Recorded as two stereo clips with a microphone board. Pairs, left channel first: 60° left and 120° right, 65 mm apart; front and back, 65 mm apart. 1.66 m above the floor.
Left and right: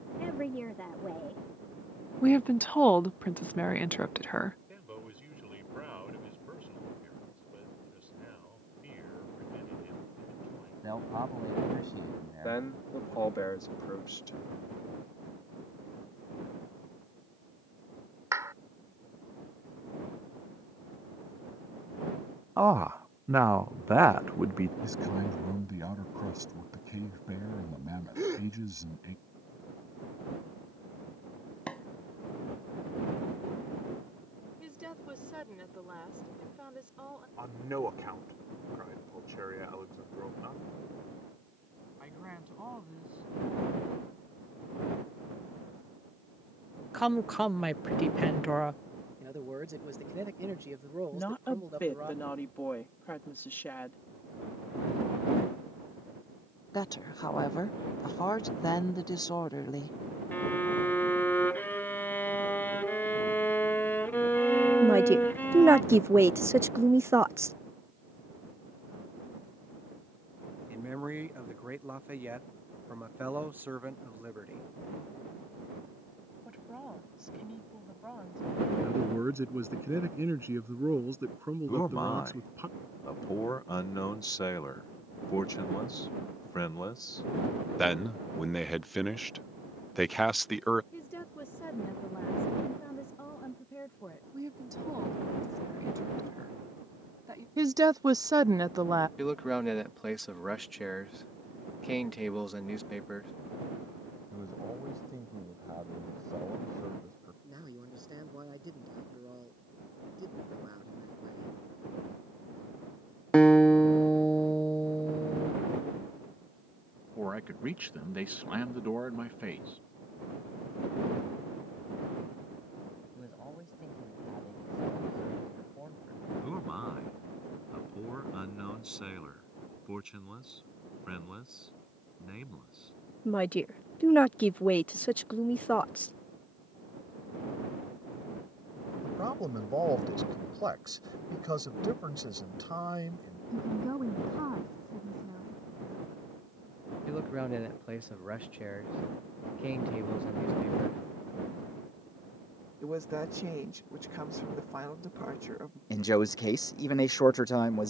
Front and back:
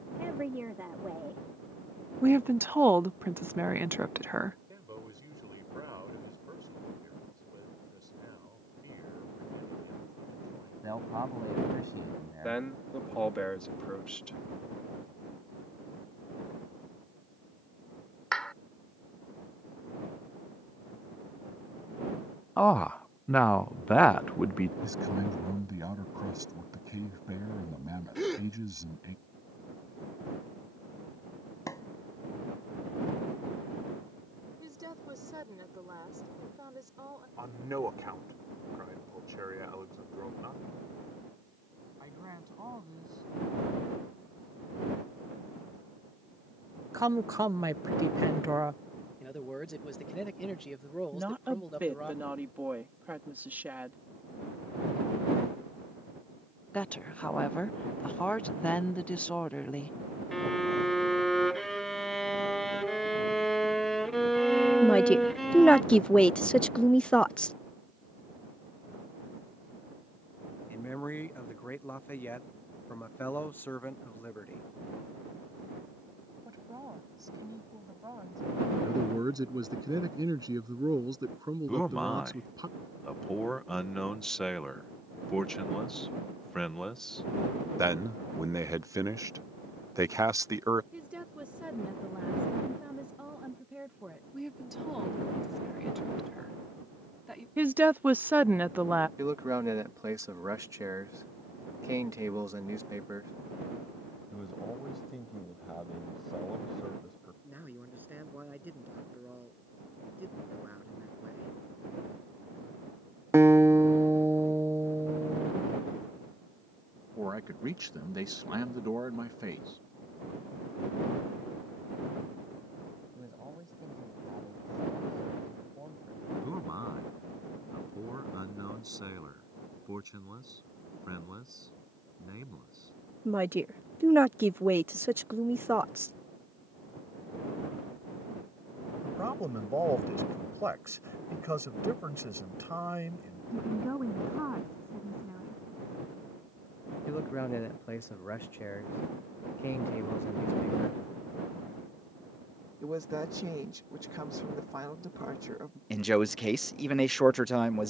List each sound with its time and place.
0.2 s a woman speaking: 125° left
2.2 s a woman speaking: 125° left
4.7 s a man speaking: 170° left
10.8 s a man speaking: 145° right
12.4 s a man speaking: 75° left
18.3 s a clap: 80° right
22.6 s a man speaking: 70° right
24.8 s a man speaking: 155° right
28.1 s a gasp: 90° right
31.7 s a pop: 10° right
34.6 s a woman speaking: 165° left
37.4 s a man speaking: 155° right
42.0 s a man speaking: 170° left
46.9 s a woman speaking: 155° left
49.2 s a man speaking: 80° right
51.1 s a woman speaking: 120° left
56.7 s a woman speaking: 70° left
60.3 s a violin: 85° left
64.8 s a woman speaking: 75° right
70.7 s a man speaking: 60° right
76.5 s a woman speaking: 160° left
78.8 s a man speaking: 170° right
81.7 s a man speaking: 80° left
87.8 s a man speaking: 150° left
90.9 s a woman speaking: 110° left
94.3 s a woman speaking: 95° right
97.6 s a woman speaking: 120° right
99.2 s a man speaking: 150° left
104.3 s a man speaking: 90° right
107.4 s a man speaking: 120° right
113.3 s a guitar: 135° left
117.2 s a man speaking: 175° left
123.2 s a man speaking: 160° left
126.4 s a man speaking: 160° left
133.2 s a woman speaking: 130° left
139.0 s a man speaking: 135° right
143.5 s a woman speaking: 125° right
147.1 s a man speaking: 50° right
152.8 s a woman speaking: 160° right
155.9 s a man speaking: 85° left